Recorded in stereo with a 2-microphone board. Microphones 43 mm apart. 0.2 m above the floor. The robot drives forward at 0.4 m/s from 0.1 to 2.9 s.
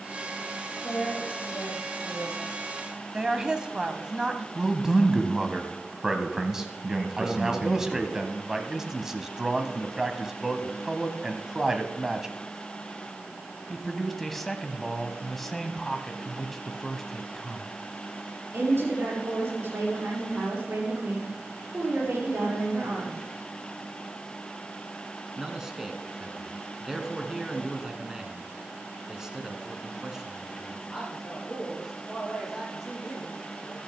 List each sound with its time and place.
0.8 s a woman speaking: 55° left (ahead or behind), 4.5 m; by 2.6 s 65° left (ahead or behind), 4.5 m
3.1 s a woman speaking: 20° right (ahead or behind), 1.0 m
4.5 s a man speaking: 15° right (ahead or behind), 1.0 m
7.2 s a man speaking: 10° right (ahead or behind), 1.0 m
13.7 s a man speaking: 5° left (ahead or behind), 1.0 m
18.5 s a woman speaking: 65° right (ahead or behind), 5.5 m
25.4 s a man speaking: 15° right (ahead or behind), 1.8 m
30.9 s a man speaking: 10° right (ahead or behind), 7.5 m